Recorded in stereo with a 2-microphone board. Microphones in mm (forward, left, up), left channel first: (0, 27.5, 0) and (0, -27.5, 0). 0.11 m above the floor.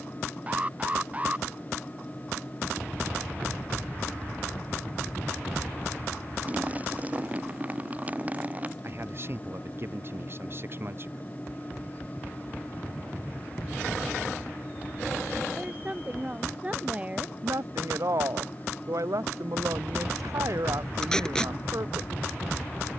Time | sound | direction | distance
0.5 | an alarm | 25° right (ahead or behind) | ?
6.5 | a splash | 30° right (ahead or behind) | ?
8.8 | a man speaking | 45° right (ahead or behind) | ?
15.6 | a woman speaking | 25° right (ahead or behind) | ?
17.4 | a woman speaking | 65° right (ahead or behind) | ?
21.0 | tape being pulled | 15° left (ahead or behind) | ?